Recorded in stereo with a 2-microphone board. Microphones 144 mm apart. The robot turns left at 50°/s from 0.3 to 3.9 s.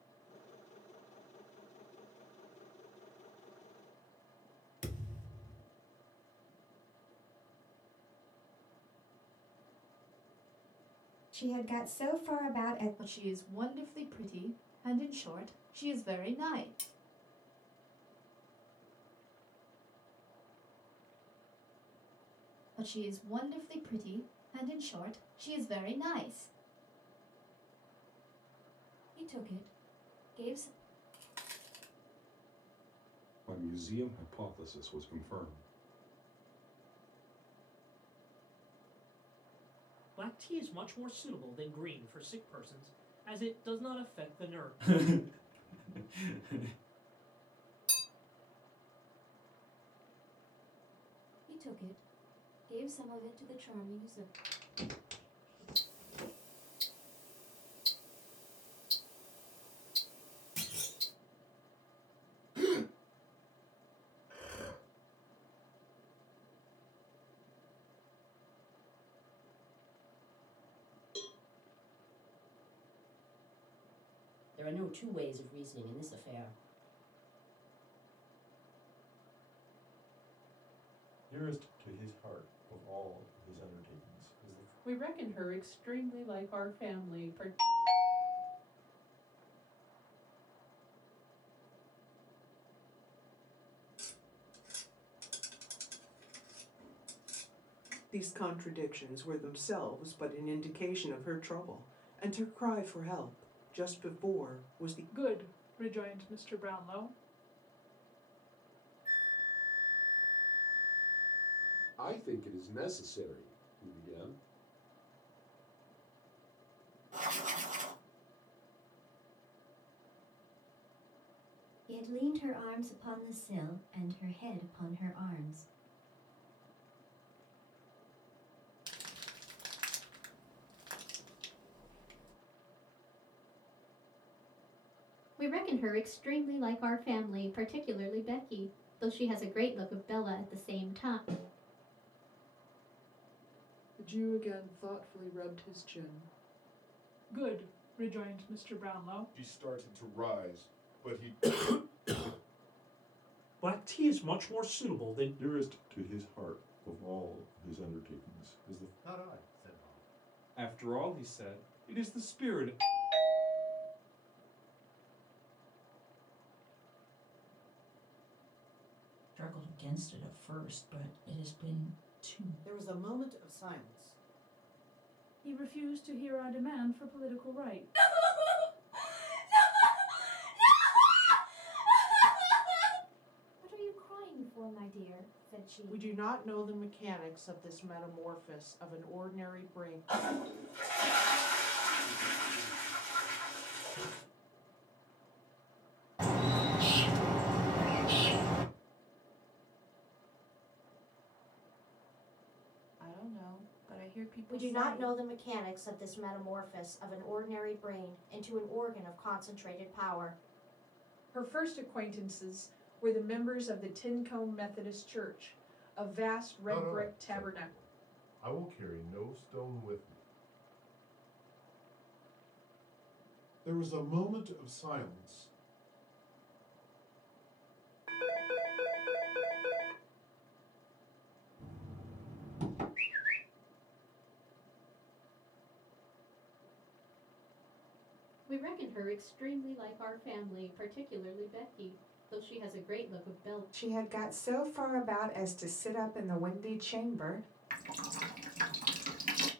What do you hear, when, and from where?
4.8 s a thud: 60° left (ahead or behind), 0.8 m
11.3 s a woman speaking: 40° left (ahead or behind), 1.0 m
13.0 s a woman speaking: 20° right (ahead or behind), 0.8 m
16.8 s cutlery clinking: 35° left (ahead or behind), 0.9 m
22.8 s a woman speaking: 25° right (ahead or behind), 1.4 m
29.2 s a woman speaking: 50° right (ahead or behind), 1.6 m
30.8 s a crack: 15° right (ahead or behind), 0.8 m
33.5 s a man speaking: 25° right (ahead or behind), 1.0 m
40.2 s a man speaking: 10° right (ahead or behind), 0.8 m
44.8 s laughter: 40° right (ahead or behind), 1.3 m
47.9 s a bell: 30° right (ahead or behind), 1.5 m
51.5 s a woman speaking: 30° right (ahead or behind), 1.2 m
54.3 s a crack: 60° right (ahead or behind), 1.3 m
55.8 s ticking: 40° right (ahead or behind), 1.9 m
60.6 s a clunk: centre (ahead or behind), 0.9 m
62.5 s a gasp: 35° right (ahead or behind), 1.1 m
64.3 s breathing: 10° left (ahead or behind), 0.7 m
71.2 s a cowbell: 40° left (ahead or behind), 0.6 m
74.6 s a woman speaking: 50° right (ahead or behind), 1.5 m
81.3 s a man speaking: 40° right (ahead or behind), 1.6 m
84.8 s a woman speaking: 5° left (ahead or behind), 1.5 m
87.6 s a doorbell: 20° right (ahead or behind), 2 m
94.0 s tapping: 15° right (ahead or behind), 1.6 m
98.1 s a woman speaking: 10° left (ahead or behind), 0.9 m
105.1 s a woman speaking: 10° left (ahead or behind), 0.9 m
109.0 s a flute: 40° right (ahead or behind), 1.7 m
112.0 s a man speaking: 25° left (ahead or behind), 0.8 m
117.1 s writing: 60° right (ahead or behind), 0.6 m
121.9 s a woman speaking: 55° right (ahead or behind), 1.5 m
128.9 s crumpling: 35° right (ahead or behind), 0.8 m
135.4 s a woman speaking: centre (ahead or behind), 1.1 m
141.3 s a snare drum: 45° right (ahead or behind), 1.3 m
144.0 s a woman speaking: 10° left (ahead or behind), 0.8 m
147.3 s a woman speaking: 10° right (ahead or behind), 1.2 m
149.3 s a man speaking: 40° right (ahead or behind), 1.9 m
151.4 s a cough: centre (ahead or behind), 1.0 m
153.6 s a man speaking: 20° left (ahead or behind), 1.0 m
155.4 s a man speaking: 5° right (ahead or behind), 0.8 m
159.0 s a man speaking: 20° left (ahead or behind), 1.4 m
160.6 s a man speaking: 5° right (ahead or behind), 1.3 m
162.8 s a doorbell: 40° right (ahead or behind), 2.5 m
169.4 s a woman speaking: 40° right (ahead or behind), 1.9 m
172.7 s a man speaking: 35° right (ahead or behind), 1.5 m
175.4 s a woman speaking: 5° right (ahead or behind), 0.8 m
177.9 s a scream: 25° left (ahead or behind), 1.3 m
183.6 s a woman speaking: 10° left (ahead or behind), 1.5 m
185.9 s a woman speaking: 5° left (ahead or behind), 0.8 m
190.1 s a toilet flushing: 10° left (ahead or behind), 1.4 m
196.2 s a bird: 30° right (ahead or behind), 1.2 m
203.0 s a woman speaking: 15° right (ahead or behind), 0.9 m
204.5 s a woman speaking: 25° left (ahead or behind), 1.3 m
211.3 s a woman speaking: 5° left (ahead or behind), 1.2 m
216.7 s a man speaking: 45° right (ahead or behind), 1.9 m
223.7 s a man speaking: 40° right (ahead or behind), 1.6 m
228.1 s a phone ringing: 30° right (ahead or behind), 0.8 m
231.6 s knocking: 55° right (ahead or behind), 1.7 m
233.0 s a bird: 35° right (ahead or behind), 1.4 m
238.5 s a woman speaking: 25° right (ahead or behind), 1.0 m
243.7 s a woman speaking: 20° right (ahead or behind), 1.2 m
247.7 s dripping: 70° right (ahead or behind), 0.7 m